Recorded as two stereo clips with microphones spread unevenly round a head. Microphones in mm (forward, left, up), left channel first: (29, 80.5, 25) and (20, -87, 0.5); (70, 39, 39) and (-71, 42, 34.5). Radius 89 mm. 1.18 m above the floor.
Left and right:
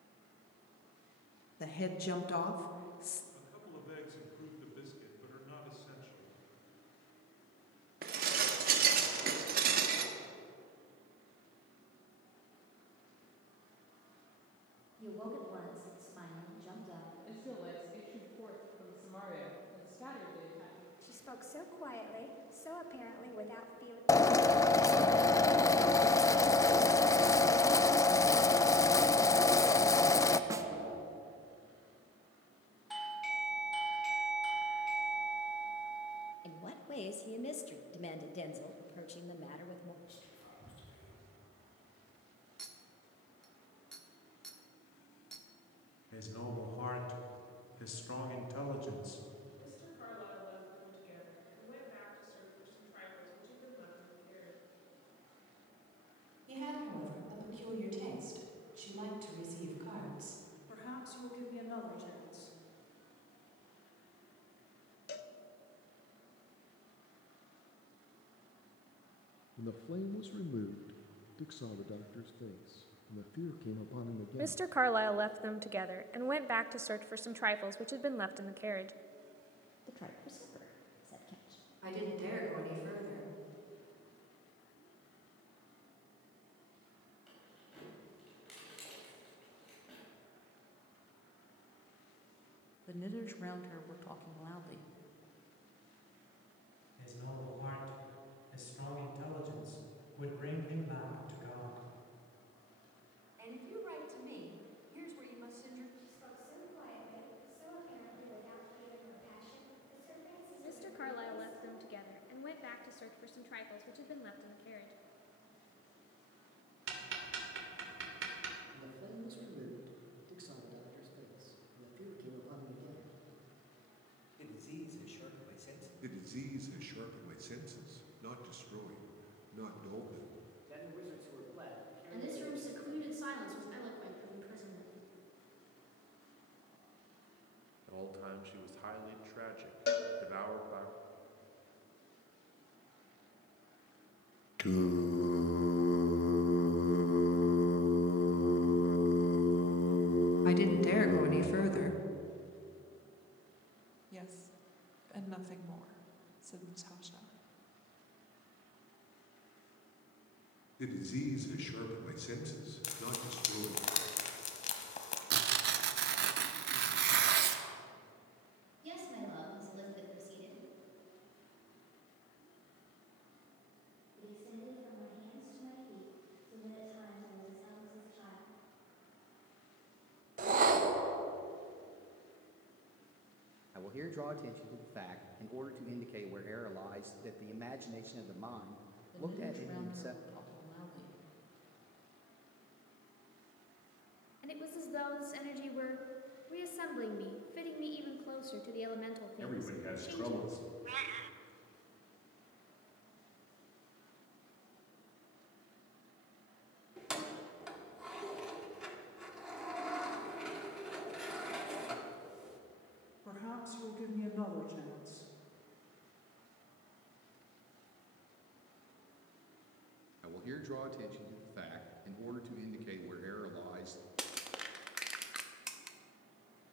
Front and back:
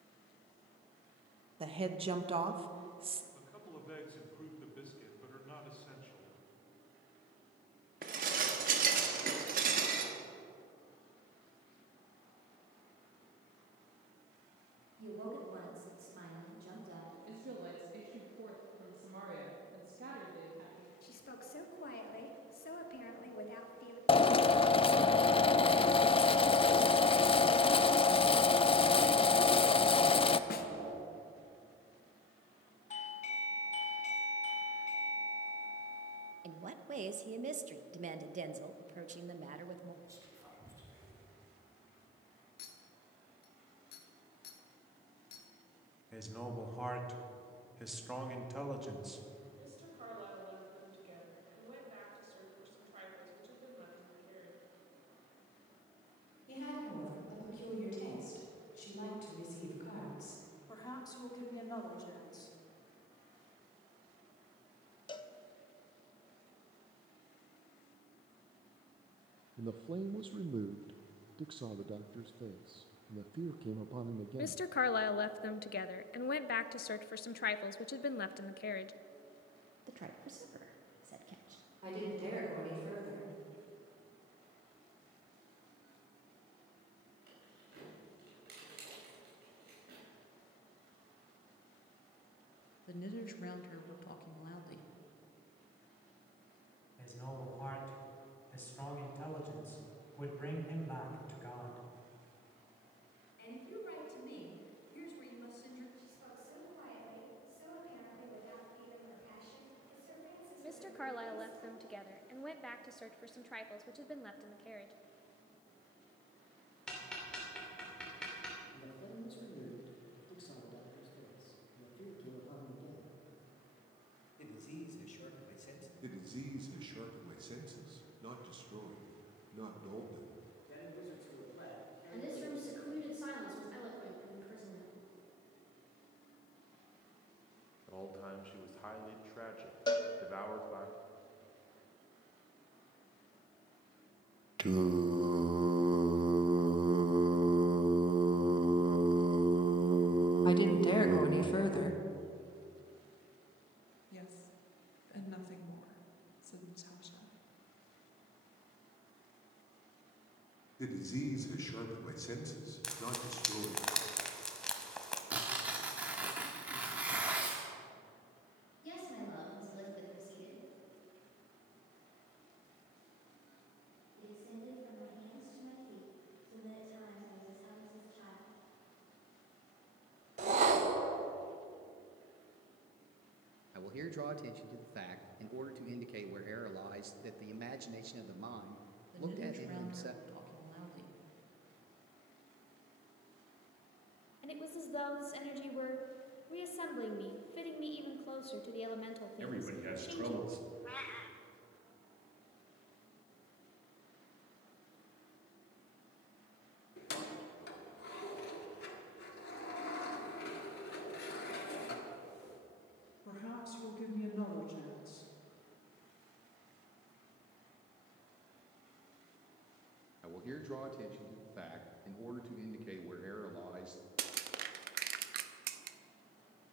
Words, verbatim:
The head jumped off. A couple of eggs improve the biscuit, but are not essential. He awoke at once, smiling, jumped up. Aeschylus issued forth from Samaria and scattered the attack. She spoke so quietly, so apparently without feeling. In what way is he a mystery? Demanded Denzel, approaching the matter with more. His noble heart, his strong intelligence. Mister Carlyle left them together and went back to search for some trifles which had been left unprepared. He had, however, a peculiar taste. She liked to receive cards. Perhaps you will give me another chance. When the flame was removed, Dick saw the doctor's face. And the fear came upon him again. Mister Carlyle left them together and went back to search for some trifles which had been left in the carriage. The tripe for supper, said Ketch. I didn't dare go any further. The knitters round her were talking loudly. His noble heart, his strong intelligence would bring him back to God. And if you write to me, here's where you must send your... She spoke so quietly, so apparently without feeling or passion, that Sir Francis... Mister Carlyle left them together and went back to search for some trifles which had been left in the carriage. When the flame was removed, Dick saw the doctor's face, and the fear came upon him again. The disease has sharpened my senses. The disease has sharpened my senses, not destroyed, not dulled them. Then the wizards who were fled... And this room's secluded silence was eloquent of imprisonment. At all times she was highly tragic, devoured by... I didn't dare go any further. Yes, and nothing more, said Miss Hausha. The disease has sharpened my senses, not destroyed. Yes, my love, Miss Elizabeth proceeded. It extended from my hands to my feet, so that at times I was as helpless as a child. I will here draw attention to the fact, in order to indicate where error lies, that the imagination of the mind looked at it himself. It was as though this energy were reassembling me, fitting me even closer to the elemental things. Everybody has changing. Troubles. Perhaps you'll give me another chance. I will here draw attention to the fact, in order to indicate where error lies.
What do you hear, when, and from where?
1.6 s a woman speaking: 130° left, 1.4 m
3.3 s a man speaking: 80° left, 2.5 m
8.0 s dishes clattering: 140° right, 1.3 m
15.0 s a woman speaking: straight behind, 2.5 m
17.1 s a woman speaking: 170° left, 2 m
21.0 s a woman speaking: 15° left, 2 m
24.1 s a drill: 15° left, 0.5 m
30.5 s a snare drum: 25° right, 0.8 m
32.9 s a doorbell: 10° right, 0.8 m
36.4 s a woman speaking: 145° left, 1.1 m
40.0 s whispering: 110° left, 5.5 m
42.6 s a clink: 5° left, 1.4 m
46.1 s a man speaking: 90° left, 2.5 m
49.6 s a woman speaking: 135° left, 5 m
56.5 s a woman speaking: 50° right, 6 m
60.7 s a woman speaking: 60° left, 3.5 m
65.1 s a cowbell: 55° left, 1.0 m
69.6 s a man speaking: 120° left, 0.5 m
74.4 s a woman speaking: 20° right, 0.6 m
79.9 s a woman speaking: 160° left, 0.9 m
81.8 s a woman speaking: 120° right, 4.5 m
87.3 s keys jangling: 175° left, 5.5 m
92.9 s a woman speaking: 10° left, 1.5 m
97.0 s a man speaking: 80° left, 5 m
103.4 s a woman speaking: 20° right, 3.5 m
106.0 s a woman speaking: 175° left, 7 m
110.6 s a woman speaking: 85° left, 0.8 m
116.9 s ticking: 85° right, 2.5 m
118.7 s a man speaking: 60° right, 3 m
124.4 s a man speaking: 35° left, 2.5 m
126.0 s a man speaking: 125° right, 1.8 m
130.7 s a man speaking: 25° right, 3 m
132.1 s a woman speaking: 100° right, 5 m
137.9 s a man speaking: 85° right, 1.5 m
139.9 s a cowbell: 60° left, 1.6 m
144.6 s singing: 120° left, 0.8 m
150.4 s a woman speaking: 55° left, 1.6 m
154.1 s a woman speaking: 5° right, 1.5 m
160.8 s a man speaking: 65° left, 2.5 m
162.8 s frying: 80° left, 1.3 m
165.3 s tearing paper: 100° right, 0.9 m
168.8 s a woman speaking: 45° right, 6 m
174.2 s a woman speaking: 170° right, 4 m
180.4 s a whoosh: 135° right, 1.1 m
183.7 s a man speaking: 170° right, 1.1 m
189.1 s a woman speaking: 155° left, 2.5 m
194.4 s a woman speaking: 45° left, 1.4 m
199.4 s a man speaking: 160° left, 2 m
200.8 s a cat meowing: 75° right, 0.6 m
207.0 s keys jangling: 5° right, 1.7 m
213.2 s a woman speaking: 10° left, 2.5 m
220.2 s a man speaking: 95° right, 1.4 m
224.2 s crushing: 175° left, 0.8 m